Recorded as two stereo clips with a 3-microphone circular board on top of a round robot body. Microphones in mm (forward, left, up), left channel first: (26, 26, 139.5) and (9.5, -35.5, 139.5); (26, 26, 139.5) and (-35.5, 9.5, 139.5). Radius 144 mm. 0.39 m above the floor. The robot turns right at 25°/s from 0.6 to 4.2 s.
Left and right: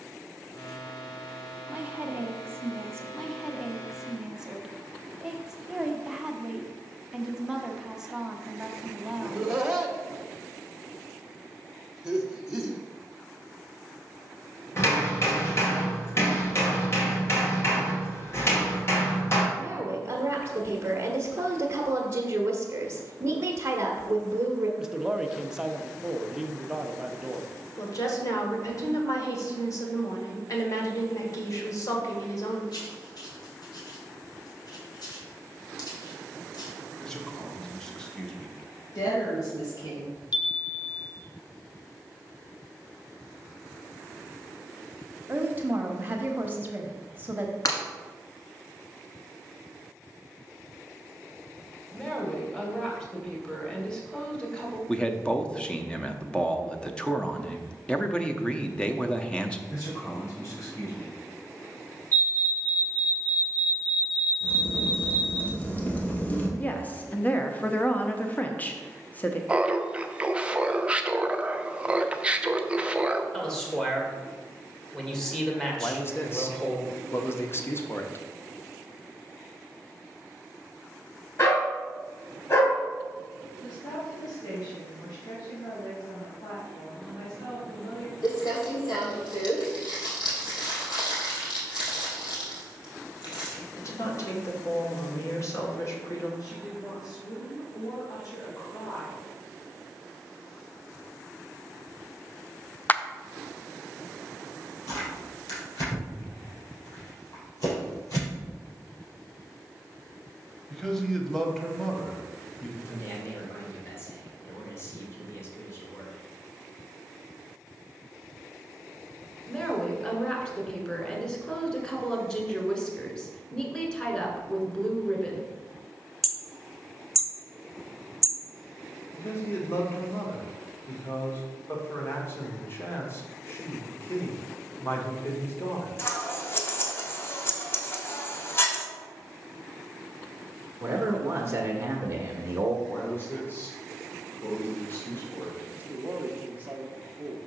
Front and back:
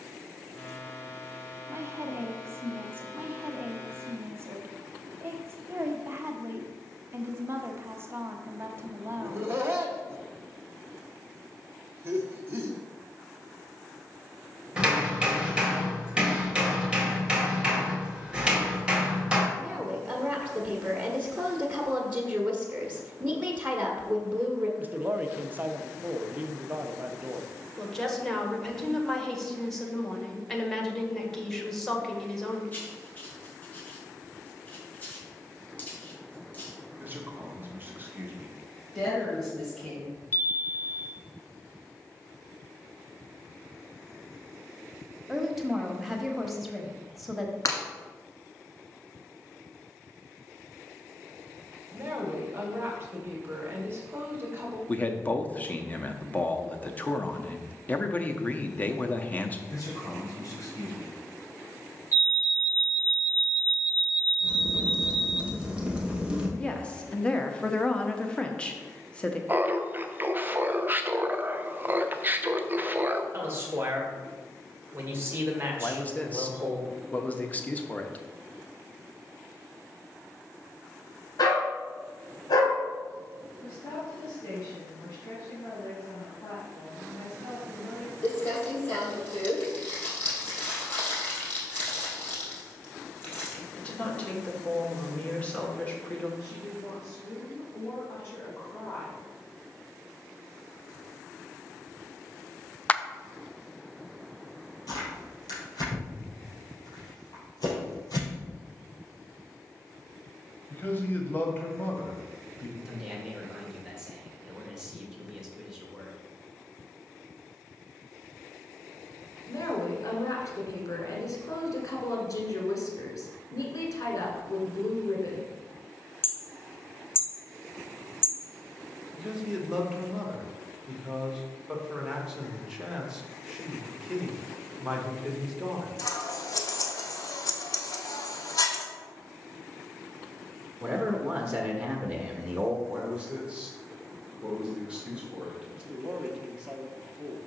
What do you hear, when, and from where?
1.7 s a woman speaking: 155° right, 1.2 m; by 3.0 s 120° right, 1.2 m
3.1 s a woman speaking: 155° left, 1.1 m; by 9.6 s straight behind, 1.1 m
9.2 s laughter: 175° right, 1.2 m
14.8 s hammering: 120° left, 1.9 m
19.6 s a woman speaking: 120° right, 1.4 m
24.8 s a man speaking: 170° right, 0.8 m
27.8 s a woman speaking: 100° left, 1.7 m
32.7 s writing: 80° left, 1.8 m
37.0 s a man speaking: 155° left, 1.5 m
39.0 s a woman speaking: 95° left, 2.5 m
40.3 s a chime: 75° left, 0.7 m
45.3 s a woman speaking: 80° right, 1.3 m
47.6 s breaking glass: 50° left, 1.2 m
51.9 s a woman speaking: 150° left, 2 m
54.9 s a man speaking: 20° left, 0.9 m
59.7 s a man speaking: 40° left, 3.5 m
62.1 s a fire alarm: 145° left, 2.5 m
64.4 s a crack: 130° left, 1.5 m
66.6 s a woman speaking: 65° left, 0.9 m
69.5 s laughter: 160° right, 0.8 m
73.3 s a man speaking: 155° left, 1.9 m
75.8 s a man speaking: 65° left, 1.0 m
81.4 s a dog barking: 30° left, 3 m
83.6 s a woman speaking: 65° left, 3.5 m
88.2 s crumpling: 80° left, 3.5 m
93.8 s a woman speaking: 80° left, 2.0 m
96.4 s a woman speaking: 65° left, 2.5 m
102.9 s a clap: 55° left, 0.6 m
104.9 s tearing paper: 40° left, 3.5 m
110.7 s a man speaking: 5° right, 1.6 m
112.8 s a man speaking: 115° left, 2.5 m
119.5 s a woman speaking: 5° left, 1.7 m
126.2 s hammering: 15° right, 1.1 m
129.1 s a man speaking: 120° left, 1.8 m
136.0 s scissors: 25° left, 1.0 m
140.8 s a man speaking: 125° right, 1.3 m
142.9 s a man speaking: 125° left, 1.7 m
145.7 s a man speaking: 120° right, 1.1 m